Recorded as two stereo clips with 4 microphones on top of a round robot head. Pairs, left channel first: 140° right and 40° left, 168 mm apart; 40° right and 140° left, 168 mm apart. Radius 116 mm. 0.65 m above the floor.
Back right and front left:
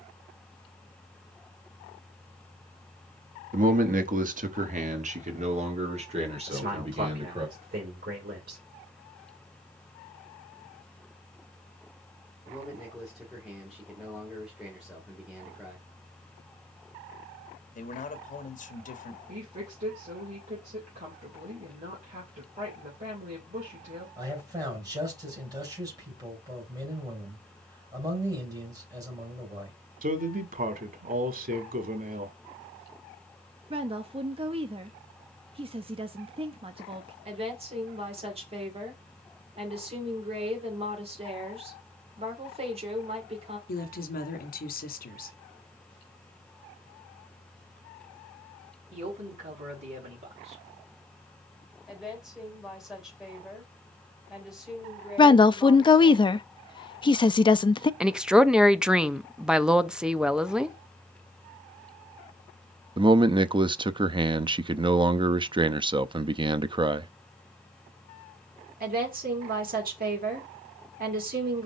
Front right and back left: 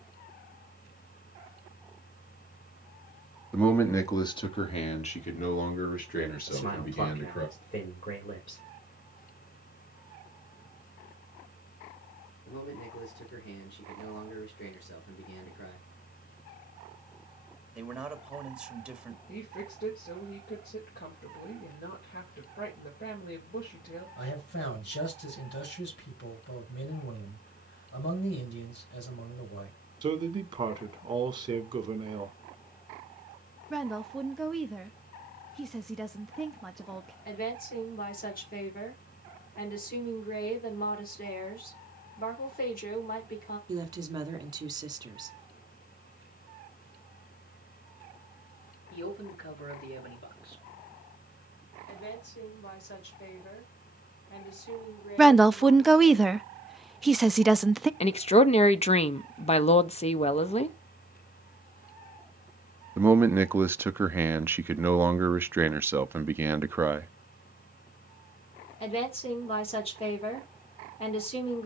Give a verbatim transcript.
The moment Nicholas took her hand, she could no longer restrain herself and began to cry. Thin, gray lips. The moment Nicholas took her hand, she could no longer restrain herself and began to cry. They were not opponents from different... He fixed it so he could sit comfortably and not have to frighten the family of Bushytail. I have found just as industrious people, both men and women, among the Indians as among the white. So they departed, all save Gouvernail. Randolph wouldn't go either. He says he doesn't think much of old people. Advancing by such favor, and assuming grave and modest airs, Barkilphedro might become... He left his mother and two sisters. He opened the cover of the ebony box. Advancing by such favor, and assuming grave... Randolph wouldn't go either. He says he doesn't think... An Extraordinary Dream by Lord C. Wellesley. The moment Nicholas took her hand, she could no longer restrain herself and began to cry. Advancing by such favor, and assuming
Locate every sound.
3.5 s a man speaking: 40° left, 1.3 m; by 7.5 s 15° right, 3 m
6.5 s a man speaking: 5° left, 3 m
12.5 s a man speaking: 45° right, 2.5 m
17.8 s a man speaking: 140° right, 1.6 m
19.3 s a woman speaking: 5° right, 3 m
24.2 s a man speaking: 30° right, 4 m
30.0 s a man speaking: 75° left, 1.8 m
33.7 s a woman speaking: 45° left, 0.8 m
37.2 s a woman speaking: 10° right, 3 m
43.7 s a woman speaking: 155° right, 1.5 m
48.9 s a man speaking: 10° right, 4 m
51.9 s a woman speaking: 45° right, 3.5 m
55.2 s a woman speaking: 130° right, 0.5 m
58.0 s a woman speaking: 40° right, 0.6 m
63.0 s a man speaking: 70° left, 0.6 m
68.8 s a woman speaking: 15° left, 2 m